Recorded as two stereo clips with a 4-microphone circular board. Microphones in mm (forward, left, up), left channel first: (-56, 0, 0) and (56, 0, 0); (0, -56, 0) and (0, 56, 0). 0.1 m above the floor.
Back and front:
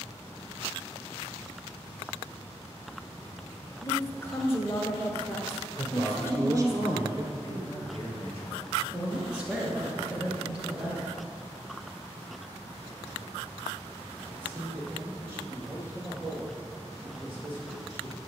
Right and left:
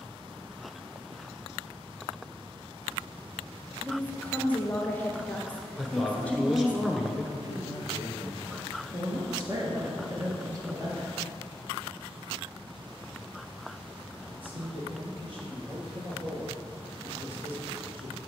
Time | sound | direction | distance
3.8 | a woman speaking | 150° right | 1.1 m
5.8 | a man speaking | 5° left | 1.2 m
7.4 | a man speaking | 130° left | 2.5 m
8.9 | a woman speaking | 75° left | 2 m
14.3 | a man speaking | 70° left | 3 m